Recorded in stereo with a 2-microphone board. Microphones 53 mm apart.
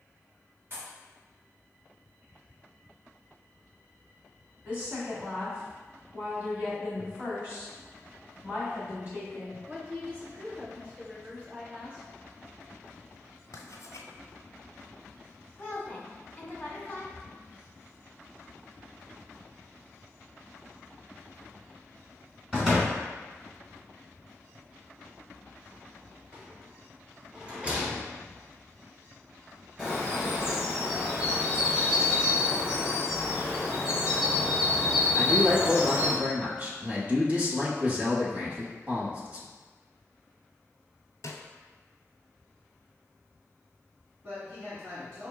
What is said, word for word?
This second laugh, wilder yet than the first, might have been taken. What do you disapprove of, Mister Rivers? I asked. Well then, and the butterfly? I do like Lord London very much, and I do dislike Griselda granting almost. But he had time to tell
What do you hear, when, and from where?
0.7 s a pop: 45° right (ahead or behind), 1.9 m
4.7 s a woman speaking: 30° right (ahead or behind), 1.7 m
9.7 s a woman speaking: 35° right (ahead or behind), 2.0 m
13.5 s writing: 75° left (ahead or behind), 0.7 m
15.6 s a woman speaking: 20° left (ahead or behind), 1.2 m
17.1 s a splash: 30° right (ahead or behind), 1.0 m
22.5 s a door slam: 15° right (ahead or behind), 1.5 m
26.3 s a rattle: 20° right (ahead or behind), 1.4 m
29.8 s a bird: 15° right (ahead or behind), 1.6 m
35.1 s a man speaking: 30° right (ahead or behind), 1.1 m
41.2 s a snare drum: 85° left, 0.7 m
44.2 s a man speaking: 40° right (ahead or behind), 1.5 m